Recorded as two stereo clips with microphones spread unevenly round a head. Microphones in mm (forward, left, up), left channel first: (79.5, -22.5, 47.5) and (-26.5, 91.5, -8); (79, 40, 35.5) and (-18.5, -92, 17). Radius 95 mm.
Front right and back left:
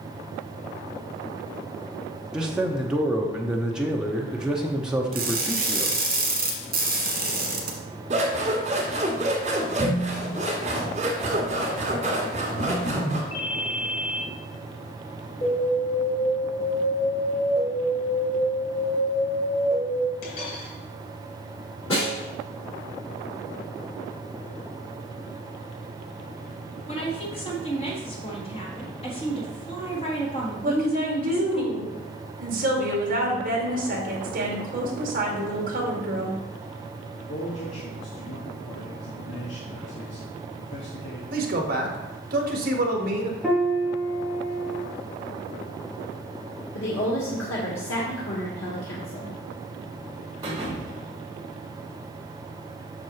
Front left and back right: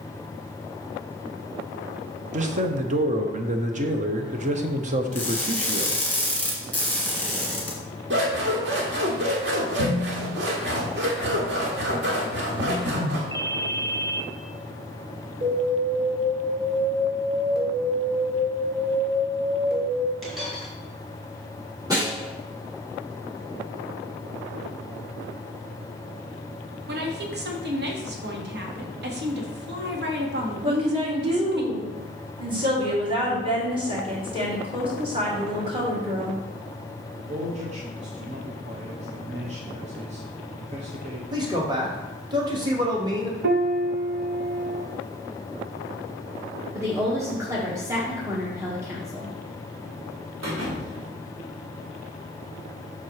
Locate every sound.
2.3 s a man speaking: 155° right, 0.9 m
5.1 s crushing: 135° left, 1.6 m
8.1 s scissors: 165° right, 1.5 m
13.3 s a ringtone: 20° right, 1.1 m
15.4 s an alarm: 105° right, 2.5 m
20.2 s a dropped coin: 35° right, 3.5 m
21.9 s a snare drum: 60° right, 3 m
26.9 s a woman speaking: 110° right, 1.5 m
30.6 s a woman speaking: 170° left, 2 m
37.3 s a man speaking: 80° right, 1.2 m
41.3 s a man speaking: 165° left, 1.4 m
43.4 s a piano: 145° right, 1.2 m
46.8 s a woman speaking: 55° right, 1.4 m
50.4 s a thud: 150° right, 2.5 m